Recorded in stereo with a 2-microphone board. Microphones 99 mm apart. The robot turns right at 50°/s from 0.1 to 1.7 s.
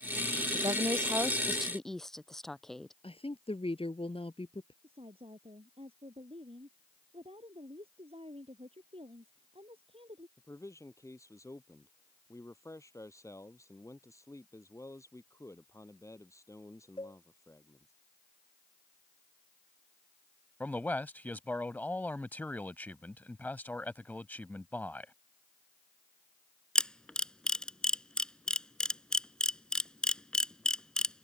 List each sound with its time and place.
0.5 s a woman speaking: 55° right; by 2.9 s 5° left
3.0 s a woman speaking: 75° left (ahead or behind)
4.8 s a woman speaking: 75° right (ahead or behind)
10.4 s a man speaking: 30° left (ahead or behind)
17.0 s a cowbell: 55° left (ahead or behind)
20.6 s a man speaking: 20° left (ahead or behind)
26.8 s a camera shutter: 10° left (ahead or behind)